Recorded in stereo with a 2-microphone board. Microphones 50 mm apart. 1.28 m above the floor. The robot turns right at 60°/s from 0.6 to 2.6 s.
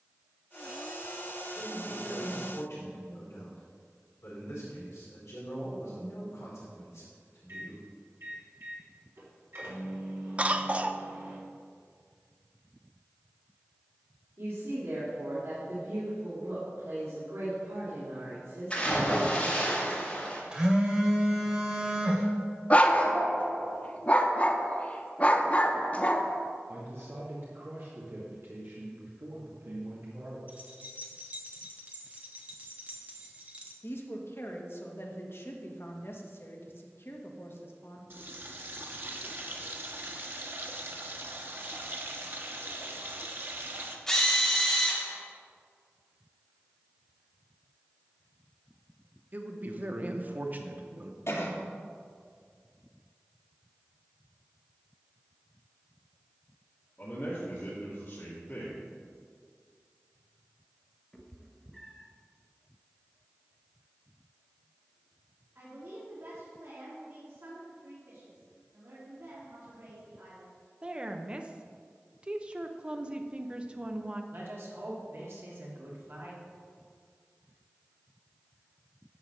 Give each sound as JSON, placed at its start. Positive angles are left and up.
{"t": 1.6, "sound": "a man speaking", "azimuth_deg": 40, "distance_m": 4.0}
{"t": 7.5, "sound": "a microwave", "side_deg": -65, "distance_m": 3.5}
{"t": 10.4, "sound": "a cough", "side_deg": -25, "distance_m": 0.6}
{"t": 14.4, "sound": "a woman speaking", "side_deg": -80, "distance_m": 3.5}
{"t": 18.7, "sound": "a splash", "side_deg": 30, "distance_m": 3.0}
{"t": 20.5, "sound": "a phone buzzing", "side_deg": -15, "distance_m": 1.8}
{"t": 22.7, "sound": "a dog barking", "side_deg": 30, "distance_m": 0.8}
{"t": 26.7, "sound": "a man speaking", "side_deg": -50, "distance_m": 2.0}
{"t": 30.5, "sound": "keys jangling", "side_deg": -30, "distance_m": 1.5}
{"t": 33.8, "sound": "a woman speaking", "side_deg": 60, "distance_m": 1.5}
{"t": 38.1, "sound": "a running tap", "side_deg": -50, "distance_m": 1.1}
{"t": 44.1, "sound": "a drill", "side_deg": 10, "distance_m": 1.7}
{"t": 49.3, "sound": "a man speaking", "side_deg": -40, "distance_m": 0.8}
{"t": 51.3, "sound": "a cough", "side_deg": 70, "distance_m": 2.5}
{"t": 57.0, "sound": "a man speaking", "side_deg": 45, "distance_m": 2.5}
{"t": 61.1, "sound": "a cat meowing", "side_deg": 5, "distance_m": 1.4}
{"t": 65.5, "sound": "a woman speaking", "side_deg": -85, "distance_m": 3.5}
{"t": 70.8, "sound": "a woman speaking", "side_deg": -20, "distance_m": 0.7}
{"t": 74.3, "sound": "a man speaking", "side_deg": -55, "distance_m": 2.5}